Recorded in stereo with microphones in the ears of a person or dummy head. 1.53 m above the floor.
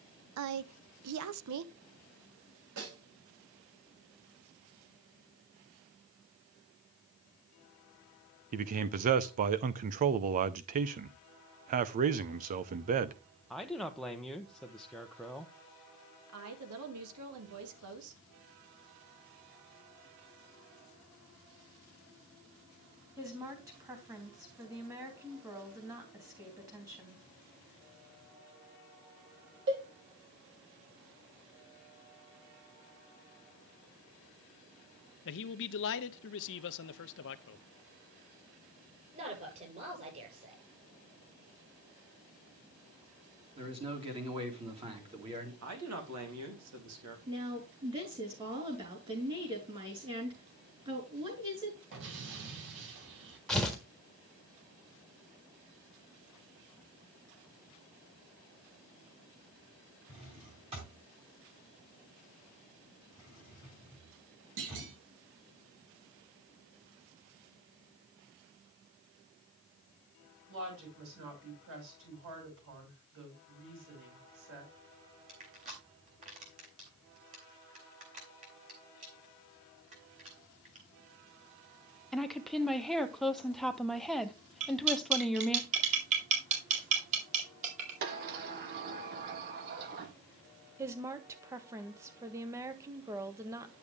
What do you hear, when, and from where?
0.4 s a woman speaking: 85° right, 0.8 m
2.8 s a snare drum: 85° right, 7.5 m
8.5 s a man speaking: 40° right (ahead or behind), 0.6 m
13.5 s a man speaking: 5° left (ahead or behind), 0.8 m
16.3 s a woman speaking: 80° right, 2.5 m
23.2 s a woman speaking: 15° right (ahead or behind), 3 m
29.7 s a cowbell: 25° right (ahead or behind), 1.1 m
35.2 s a man speaking: 65° left (ahead or behind), 0.7 m
39.1 s a woman speaking: 35° right (ahead or behind), 8 m
43.6 s a man speaking: 25° right (ahead or behind), 2.5 m
45.6 s a man speaking: 80° right, 3 m
47.3 s a woman speaking: 30° right (ahead or behind), 4.5 m
51.9 s an explosion: 70° right (ahead or behind), 7 m
53.5 s tearing paper: 5° left (ahead or behind), 1.6 m
60.1 s a drawer: 30° right (ahead or behind), 3.5 m
64.6 s a clunk: 65° right (ahead or behind), 4.5 m
70.5 s a woman speaking: 65° right (ahead or behind), 5.5 m
75.3 s crushing: 35° right (ahead or behind), 3.5 m
82.1 s a woman speaking: centre (ahead or behind), 1.2 m
84.6 s cutlery clinking: 40° right (ahead or behind), 3.5 m
88.0 s a sliding door: 50° right (ahead or behind), 1.5 m
90.8 s a woman speaking: 15° right (ahead or behind), 1.0 m